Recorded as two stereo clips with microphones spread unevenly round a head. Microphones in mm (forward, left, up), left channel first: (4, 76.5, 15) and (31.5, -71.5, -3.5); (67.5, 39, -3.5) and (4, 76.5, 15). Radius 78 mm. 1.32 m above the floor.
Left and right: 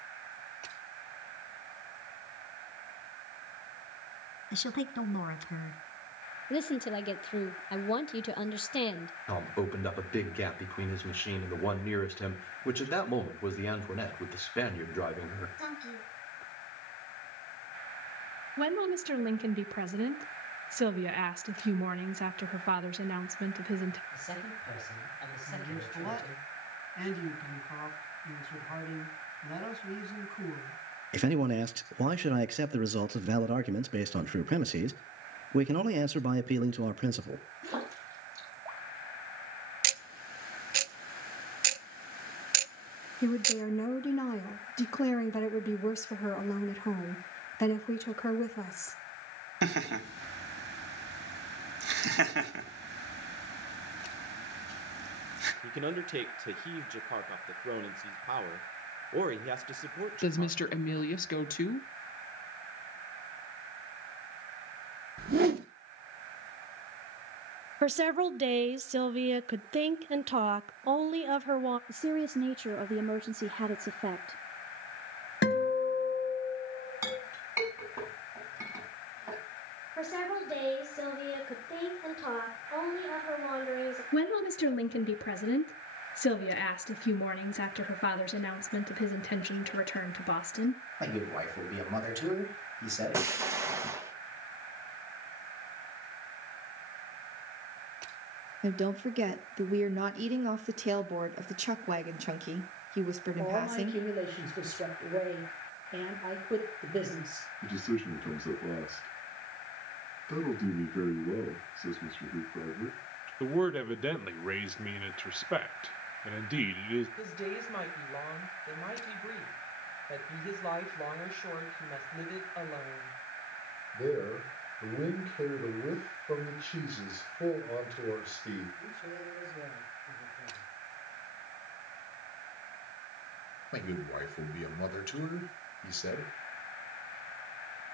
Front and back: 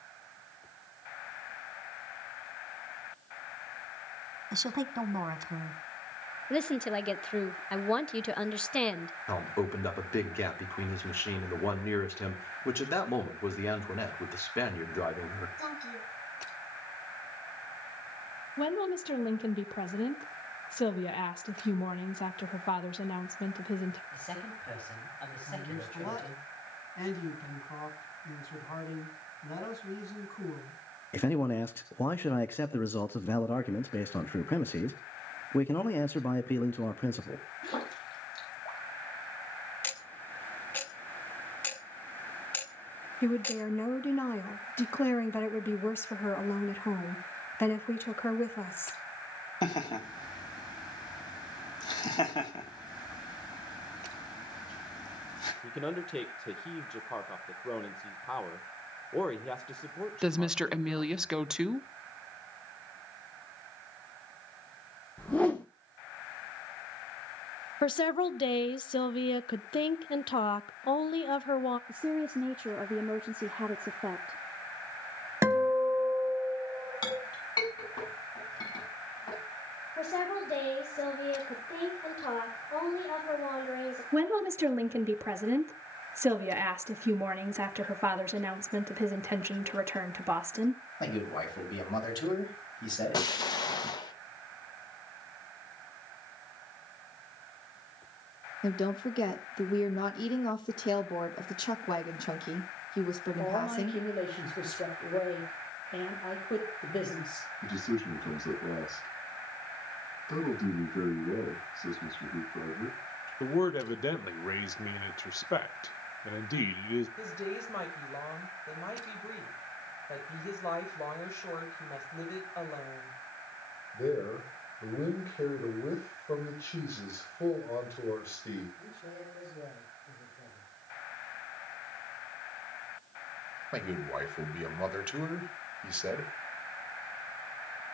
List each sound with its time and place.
4.5 s a woman speaking: 110° left, 1.3 m
6.5 s a woman speaking: 40° left, 1.1 m
9.3 s a man speaking: 25° left, 3.5 m
15.6 s a woman speaking: 5° left, 9.5 m
18.6 s a woman speaking: 55° right, 1.1 m
24.1 s a man speaking: 40° left, 4.5 m
25.5 s a man speaking: 15° left, 9 m
31.1 s a man speaking: 80° right, 0.8 m
37.6 s a splash: 10° right, 5.5 m
39.8 s ticking: 95° right, 0.6 m
43.2 s a woman speaking: 30° left, 2.5 m
49.6 s laughter: 80° right, 1.9 m
55.6 s a man speaking: 105° right, 1.1 m
60.2 s a woman speaking: 70° left, 1.1 m
65.2 s a whoosh: 115° right, 0.7 m
67.8 s a woman speaking: 35° right, 0.7 m
71.9 s a woman speaking: 125° right, 0.6 m
75.4 s a guitar: 95° left, 1.8 m
77.0 s a clink: 5° right, 7 m
80.0 s a woman speaking: 10° left, 6.5 m
84.1 s a woman speaking: 95° left, 2.5 m
91.0 s a man speaking: 10° right, 7 m
93.1 s an explosion: 5° right, 1.4 m
98.6 s a woman speaking: 40° right, 1.8 m
103.4 s a woman speaking: 15° right, 4.5 m
107.6 s a man speaking: straight ahead, 9 m
113.4 s a man speaking: straight ahead, 1.5 m
117.2 s a woman speaking: 20° left, 7 m
123.9 s a man speaking: 15° left, 7.5 m
128.8 s a man speaking: 10° right, 8.5 m
133.7 s a man speaking: 75° left, 3 m